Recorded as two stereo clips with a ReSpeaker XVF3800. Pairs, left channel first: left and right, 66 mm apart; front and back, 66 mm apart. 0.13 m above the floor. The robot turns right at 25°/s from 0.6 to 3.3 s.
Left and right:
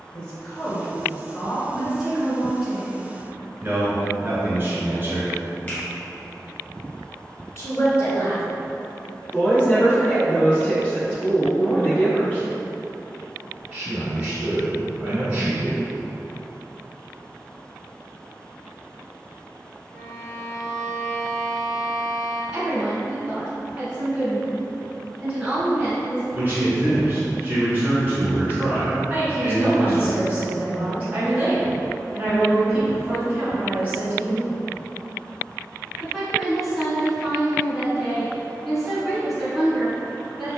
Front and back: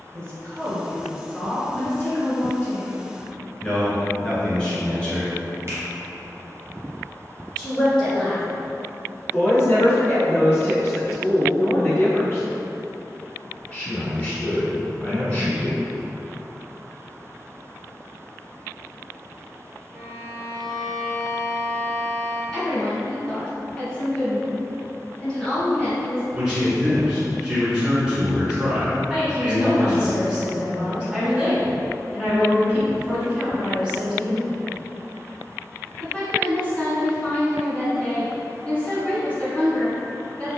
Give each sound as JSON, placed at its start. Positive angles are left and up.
{"t": 0.1, "sound": "a woman speaking", "azimuth_deg": 60, "distance_m": 1.5}
{"t": 1.7, "sound": "a woman speaking", "azimuth_deg": -25, "distance_m": 1.4}
{"t": 3.6, "sound": "a man speaking", "azimuth_deg": -70, "distance_m": 1.3}
{"t": 5.7, "sound": "a finger snap", "azimuth_deg": 155, "distance_m": 1.4}
{"t": 7.6, "sound": "a woman speaking", "azimuth_deg": 75, "distance_m": 1.4}
{"t": 9.3, "sound": "a woman speaking", "azimuth_deg": 30, "distance_m": 1.8}
{"t": 13.7, "sound": "a man speaking", "azimuth_deg": -45, "distance_m": 1.2}
{"t": 19.9, "sound": "a violin", "azimuth_deg": 175, "distance_m": 0.8}
{"t": 22.5, "sound": "a woman speaking", "azimuth_deg": -55, "distance_m": 1.0}
{"t": 26.4, "sound": "a man speaking", "azimuth_deg": -110, "distance_m": 1.5}
{"t": 29.1, "sound": "a woman speaking", "azimuth_deg": -120, "distance_m": 1.3}
{"t": 36.0, "sound": "a woman speaking", "azimuth_deg": -5, "distance_m": 1.2}